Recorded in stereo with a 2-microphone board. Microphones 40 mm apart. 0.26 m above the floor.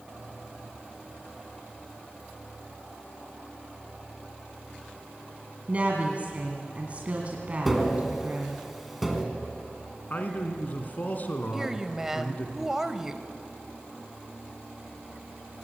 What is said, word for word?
Nabby escaped and spilt it back into the ground. Either he was a false alarm. Here, you man. Who are you?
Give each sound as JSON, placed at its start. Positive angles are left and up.
{"t": 5.7, "sound": "a woman speaking", "side_deg": -35, "distance_m": 2.0}
{"t": 7.7, "sound": "tapping", "side_deg": -5, "distance_m": 2.5}
{"t": 10.1, "sound": "a man speaking", "side_deg": 45, "distance_m": 2.5}
{"t": 11.5, "sound": "a woman speaking", "side_deg": -10, "distance_m": 0.9}